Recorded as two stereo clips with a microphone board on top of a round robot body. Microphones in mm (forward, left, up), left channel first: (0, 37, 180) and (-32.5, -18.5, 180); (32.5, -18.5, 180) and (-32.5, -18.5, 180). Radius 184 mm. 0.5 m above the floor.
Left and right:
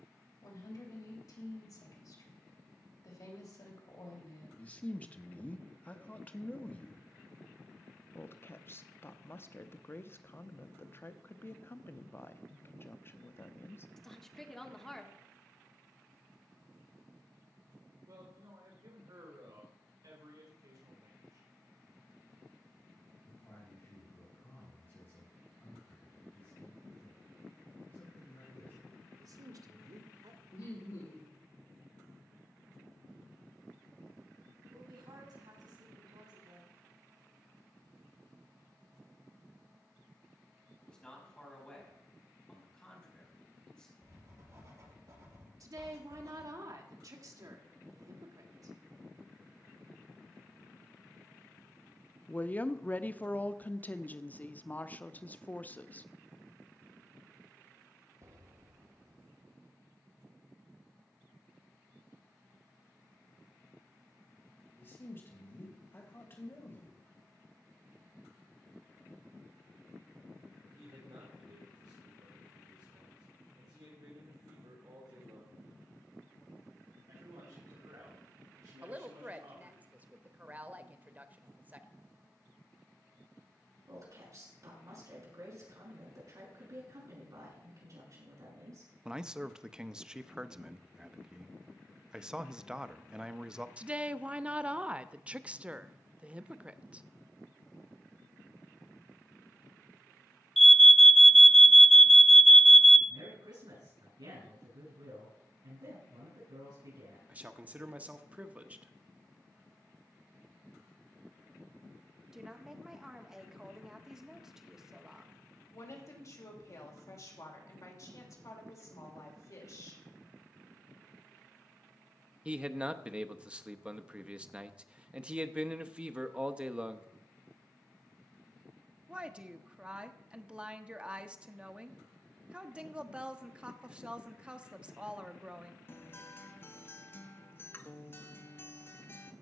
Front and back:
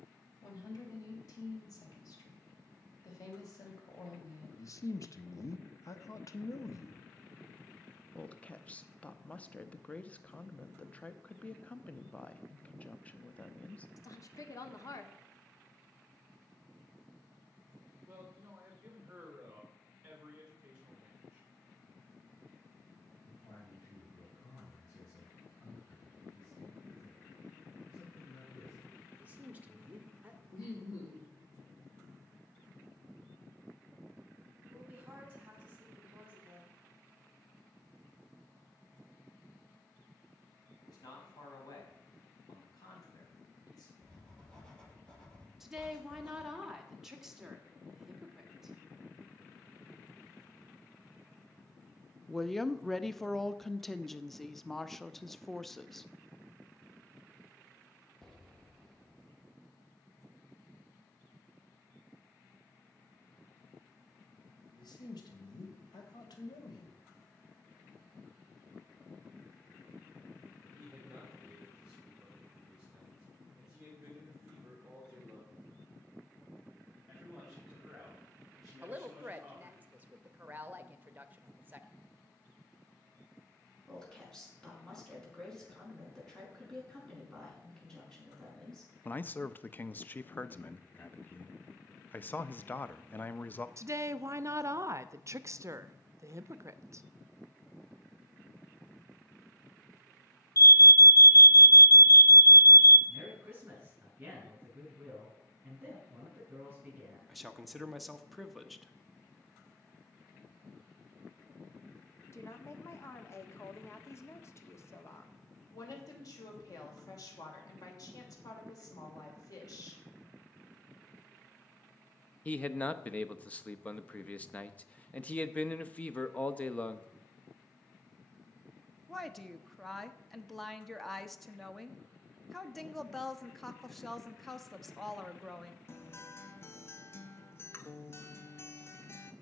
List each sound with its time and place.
0.4 s a woman speaking: 30° left, 3.5 m
4.6 s a man speaking: 5° right, 1.2 m
8.2 s a woman speaking: 50° left, 0.8 m
14.0 s a woman speaking: 25° right, 1.8 m
18.1 s a man speaking: 110° right, 3 m
23.2 s a man speaking: 5° left, 6 m
29.2 s a man speaking: 115° right, 2 m
30.5 s laughter: 35° left, 7 m
34.7 s a woman speaking: 115° right, 5.5 m
40.8 s a man speaking: 20° right, 5.5 m
44.0 s writing: 80° right, 7 m
45.6 s a woman speaking: 95° right, 2.5 m
52.3 s a woman speaking: 80° left, 0.8 m
58.2 s an explosion: 85° right, 1.2 m
64.8 s a man speaking: 5° left, 3 m
70.7 s a man speaking: 100° right, 4 m
77.1 s a man speaking: 95° right, 4.5 m
78.8 s a woman speaking: 150° right, 1.3 m
83.9 s a woman speaking: 80° right, 6 m
89.0 s a man speaking: 50° right, 0.7 m
93.8 s a woman speaking: 175° left, 0.8 m
100.6 s an alarm: 30° right, 1.1 m
103.1 s a man speaking: 115° right, 6.5 m
107.3 s a man speaking: 90° right, 1.3 m
112.3 s a woman speaking: 40° right, 1.7 m
115.7 s a woman speaking: 25° left, 3.5 m
122.5 s a man speaking: 55° right, 1.0 m
129.1 s a woman speaking: 85° right, 1.1 m
135.9 s a guitar: 25° left, 1.1 m